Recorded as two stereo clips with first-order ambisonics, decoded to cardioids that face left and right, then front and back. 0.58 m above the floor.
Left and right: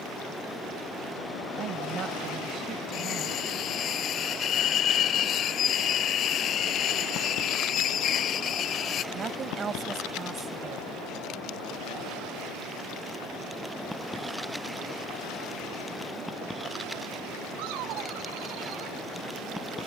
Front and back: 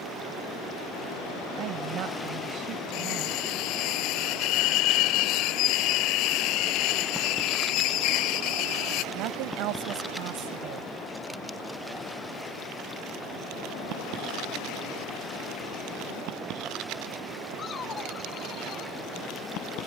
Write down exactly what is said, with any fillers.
I'm not going to shoot down. Nothing else was possible.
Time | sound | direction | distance
1.6 | a woman speaking | 145° right | ?
2.9 | cutlery clinking | 35° left | ?
9.1 | a woman speaking | 155° right | ?
17.6 | laughter | 65° right | ?